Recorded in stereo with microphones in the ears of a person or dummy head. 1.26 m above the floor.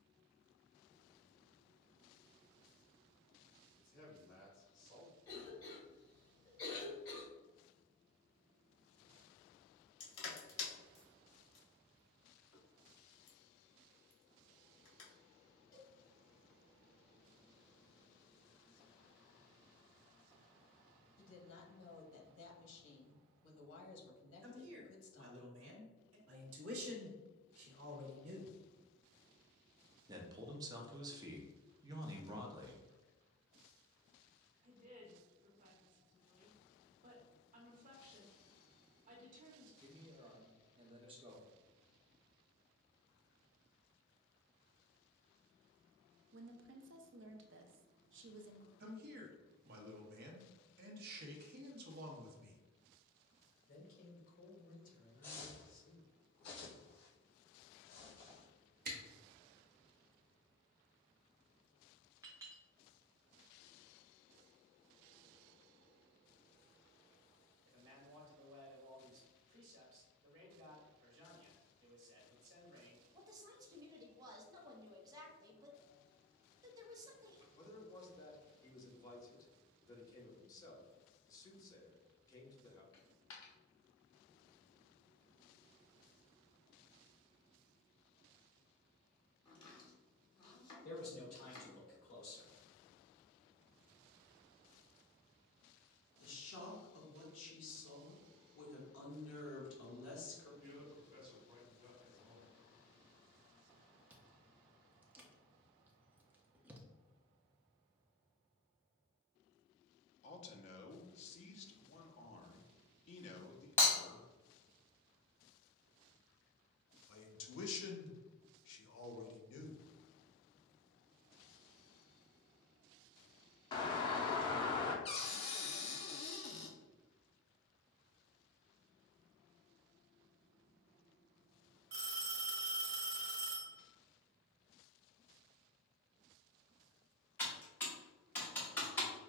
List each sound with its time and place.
3.8 s a man speaking: 70° left (ahead or behind), 1.9 m
5.2 s a cough: 30° left (ahead or behind), 1.9 m
10.0 s crushing: 65° left (ahead or behind), 1.6 m
15.7 s a cowbell: 25° left (ahead or behind), 1.6 m
21.2 s a woman speaking: 75° left (ahead or behind), 1.3 m
24.4 s a man speaking: 75° right (ahead or behind), 1.4 m
26.3 s a man speaking: 80° right, 1.4 m
30.1 s a man speaking: 25° right (ahead or behind), 0.6 m
34.6 s a woman speaking: 40° right (ahead or behind), 0.9 m
39.8 s a man speaking: 30° right (ahead or behind), 0.7 m
46.3 s a woman speaking: 60° right (ahead or behind), 0.6 m
48.8 s a man speaking: 60° right (ahead or behind), 0.9 m
53.7 s a man speaking: 50° left (ahead or behind), 1.9 m
55.2 s footsteps: 15° left (ahead or behind), 1.6 m; by 58.5 s 45° left (ahead or behind), 4 m
58.9 s a camera shutter: 50° right (ahead or behind), 1.1 m
62.2 s a clink: 10° right (ahead or behind), 0.7 m
67.7 s a man speaking: 65° right (ahead or behind), 1.4 m
73.1 s a woman speaking: 20° right (ahead or behind), 0.7 m
77.5 s a man speaking: 20° left (ahead or behind), 1.1 m
82.9 s a dropped coin: 20° left (ahead or behind), 0.5 m
89.5 s chopping: 30° left (ahead or behind), 1.7 m
90.8 s a man speaking: 55° left (ahead or behind), 1.8 m
96.2 s a woman speaking: 75° left (ahead or behind), 1.6 m
100.6 s a man speaking: 30° right (ahead or behind), 1.1 m
104.1 s chewing: 15° right (ahead or behind), 0.5 m
110.2 s a man speaking: 40° left (ahead or behind), 0.8 m
113.8 s breaking glass: 15° left (ahead or behind), 1.5 m
117.1 s a man speaking: 75° left (ahead or behind), 0.9 m
123.7 s a doorbell: 20° left (ahead or behind), 0.6 m
125.0 s a cupboard door: 35° left (ahead or behind), 0.5 m
131.9 s a phone ringing: 50° right (ahead or behind), 1.0 m
137.4 s typing on a keyboard: 15° left (ahead or behind), 1.1 m